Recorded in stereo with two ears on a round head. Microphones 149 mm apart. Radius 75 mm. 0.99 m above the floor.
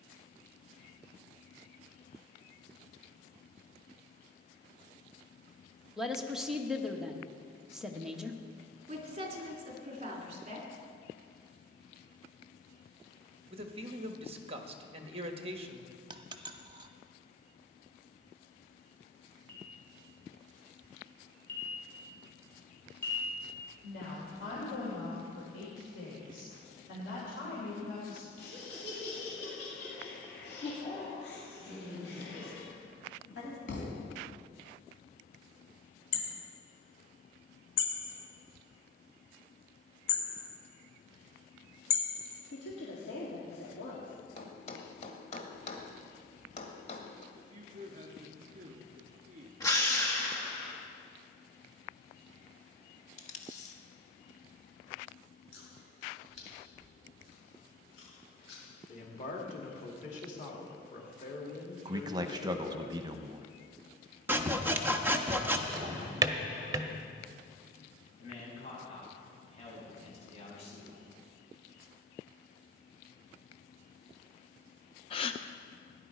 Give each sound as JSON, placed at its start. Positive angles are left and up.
{"t": 6.0, "sound": "a woman speaking", "side_deg": -5, "distance_m": 1.1}
{"t": 8.9, "sound": "a woman speaking", "side_deg": -40, "distance_m": 2.5}
{"t": 13.5, "sound": "a man speaking", "side_deg": -35, "distance_m": 1.3}
{"t": 16.1, "sound": "a dropped coin", "side_deg": -25, "distance_m": 0.7}
{"t": 19.5, "sound": "a bell", "side_deg": 15, "distance_m": 4.0}
{"t": 23.8, "sound": "a woman speaking", "side_deg": 75, "distance_m": 3.0}
{"t": 28.4, "sound": "laughter", "side_deg": 65, "distance_m": 2.5}
{"t": 31.6, "sound": "a woman speaking", "side_deg": 85, "distance_m": 5.0}
{"t": 33.7, "sound": "a thud", "side_deg": 70, "distance_m": 2.5}
{"t": 36.1, "sound": "hammering", "side_deg": 80, "distance_m": 2.0}
{"t": 42.5, "sound": "a woman speaking", "side_deg": 80, "distance_m": 2.0}
{"t": 44.4, "sound": "a thud", "side_deg": 45, "distance_m": 1.6}
{"t": 47.3, "sound": "a man speaking", "side_deg": -45, "distance_m": 2.0}
{"t": 49.6, "sound": "a drill", "side_deg": 20, "distance_m": 2.0}
{"t": 53.2, "sound": "tape being pulled", "side_deg": 45, "distance_m": 1.2}
{"t": 55.5, "sound": "chewing", "side_deg": 85, "distance_m": 5.0}
{"t": 58.9, "sound": "a man speaking", "side_deg": 45, "distance_m": 2.0}
{"t": 61.9, "sound": "a man speaking", "side_deg": -25, "distance_m": 0.7}
{"t": 64.3, "sound": "sawing", "side_deg": -15, "distance_m": 0.8}
{"t": 65.7, "sound": "a drawer", "side_deg": -25, "distance_m": 0.9}
{"t": 68.2, "sound": "a man speaking", "side_deg": 40, "distance_m": 6.0}
{"t": 75.1, "sound": "a gasp", "side_deg": 35, "distance_m": 0.6}